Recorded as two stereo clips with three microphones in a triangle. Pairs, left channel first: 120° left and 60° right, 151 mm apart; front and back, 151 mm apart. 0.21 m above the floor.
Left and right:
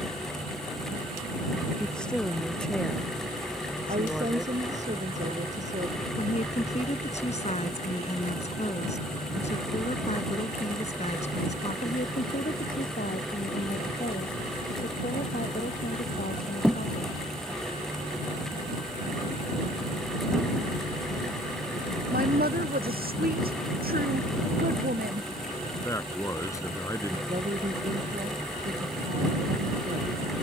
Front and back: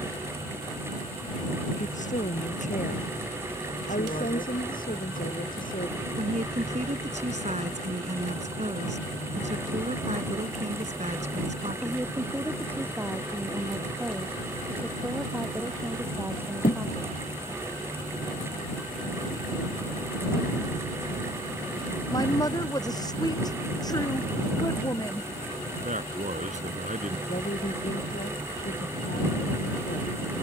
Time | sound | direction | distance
1.8 | a woman speaking | 35° left | ?
3.9 | a woman speaking | 25° right | ?
6.2 | a woman speaking | 150° left | ?
11.8 | a woman speaking | 100° left | ?
16.6 | a thud | 25° left | ?
22.1 | a woman speaking | 65° right | ?
25.7 | a man speaking | 175° right | ?
27.3 | a woman speaking | 25° right | ?